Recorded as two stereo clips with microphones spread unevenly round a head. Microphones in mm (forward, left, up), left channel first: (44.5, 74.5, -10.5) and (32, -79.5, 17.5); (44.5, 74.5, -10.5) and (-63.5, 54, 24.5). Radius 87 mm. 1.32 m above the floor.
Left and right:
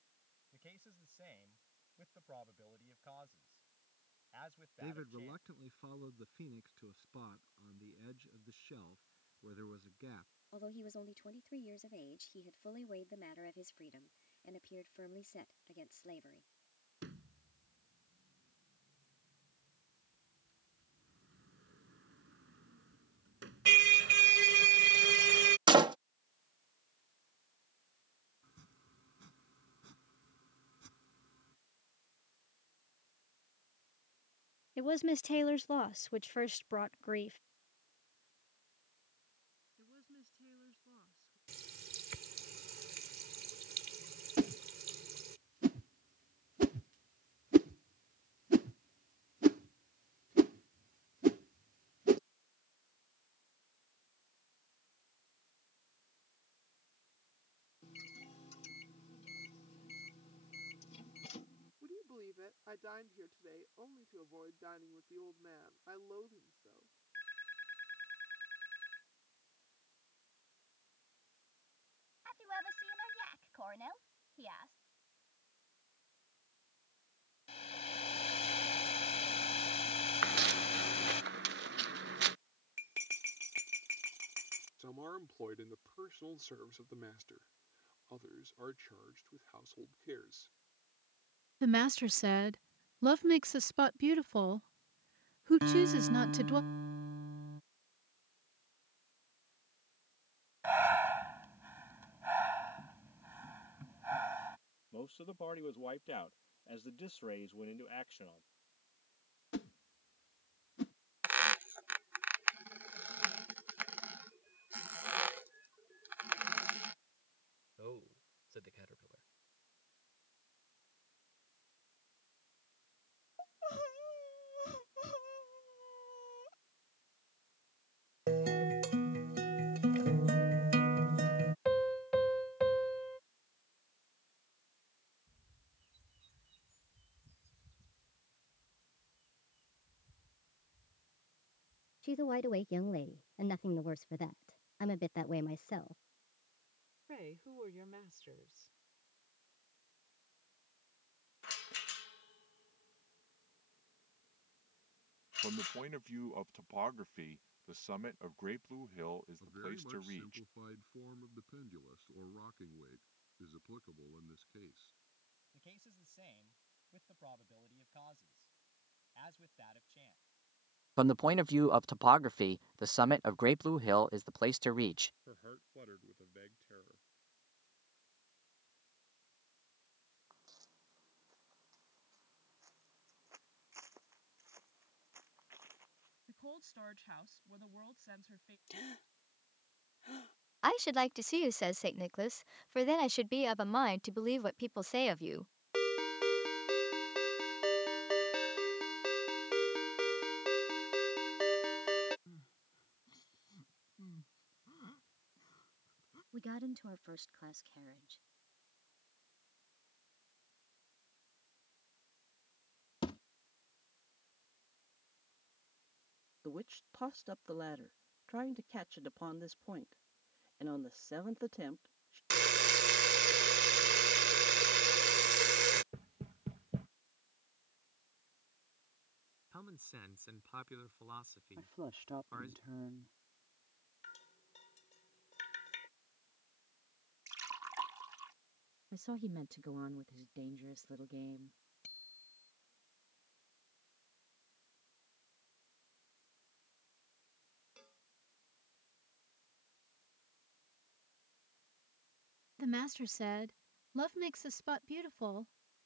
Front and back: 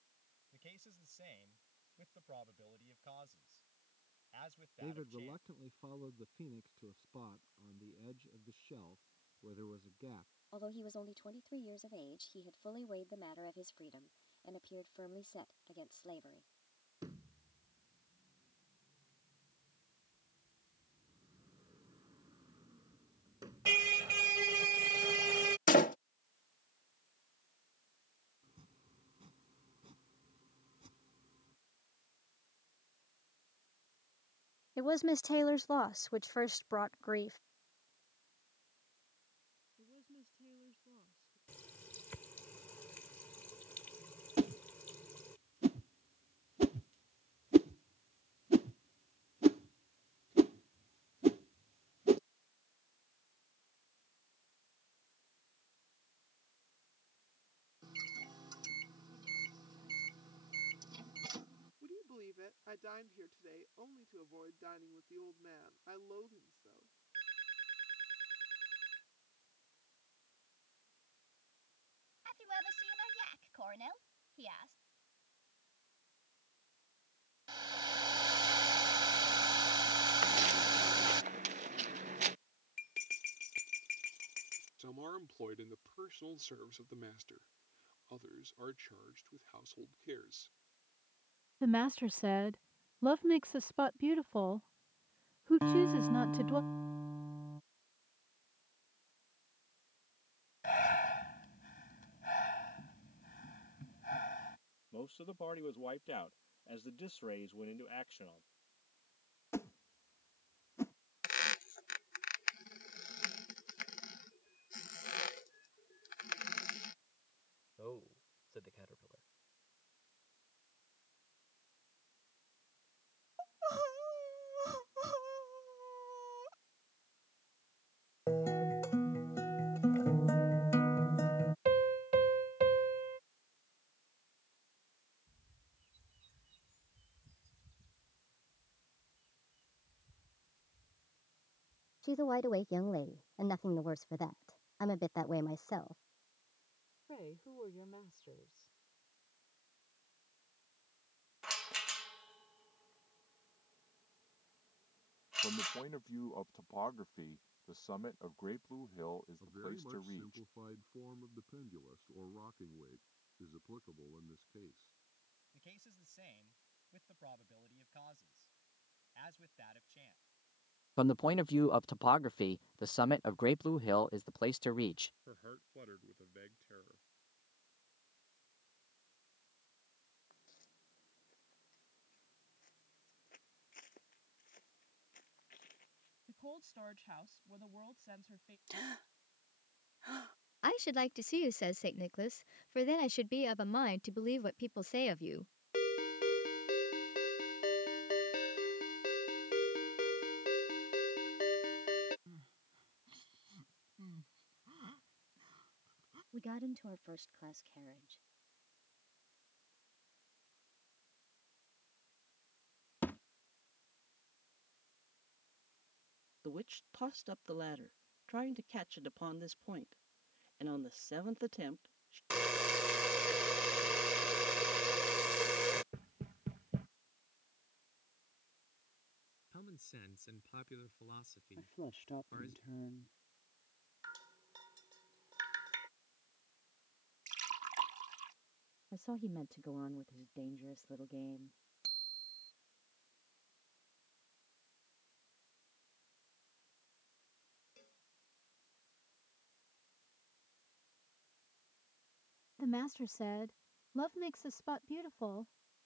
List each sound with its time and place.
0.5 s a man speaking: 175° right
4.8 s a man speaking: 105° right
10.5 s a woman speaking: 55° left
17.0 s a sliding door: 100° right
23.6 s a car horn: 105° right
25.7 s a door slam: 40° right
28.4 s chopping: 110° right
34.8 s a woman speaking: 55° left
39.8 s a woman speaking: 115° right
41.5 s a running tap: 75° right
44.4 s a whoosh: 130° right
57.8 s a microwave: 145° left
61.8 s a woman speaking: 165° right
67.1 s a phone ringing: 165° left
72.2 s a woman speaking: 175° right
77.5 s a hair dryer: 145° left
80.2 s footsteps: 130° right; by 82.3 s 125° right
82.8 s cutlery clinking: 25° right
84.8 s a man speaking: 170° right
91.6 s a woman speaking: 100° right
95.6 s a guitar: 95° right
100.6 s breathing: 20° right
104.9 s a man speaking: 35° left
109.5 s a whoosh: 80° left
111.2 s a squeak: 20° right
117.8 s a man speaking: 80° right
123.4 s crying: 140° left
128.3 s a guitar: 70° right
131.7 s a piano: 175° left
135.3 s a bird: 145° right
142.0 s a woman speaking: 60° left
147.1 s a woman speaking: 55° right
151.4 s a rattle: 100° left
155.4 s a man speaking: 55° right
159.4 s a man speaking: 100° right
165.5 s a man speaking: 155° right
171.0 s a man speaking: 25° right
175.3 s a man speaking: 145° right
180.3 s footsteps: 35° right; by 186.2 s 20° right
186.3 s a woman speaking: 125° right
188.7 s a gasp: 145° left
190.6 s a woman speaking: 5° right
195.7 s a ringtone: 5° right
202.3 s crying: 160° left
206.3 s a woman speaking: 120° right
213.0 s a thud: 110° left
216.4 s a woman speaking: 170° right
222.3 s a buzzer: 90° right
225.9 s knocking: 150° right
229.5 s a man speaking: 15° right
231.6 s a woman speaking: 35° right
234.0 s dripping: 140° left
237.3 s a splash: 170° right
238.9 s a woman speaking: 80° right
241.8 s a bicycle bell: 140° left
247.8 s a cowbell: 10° right
252.6 s a woman speaking: 65° right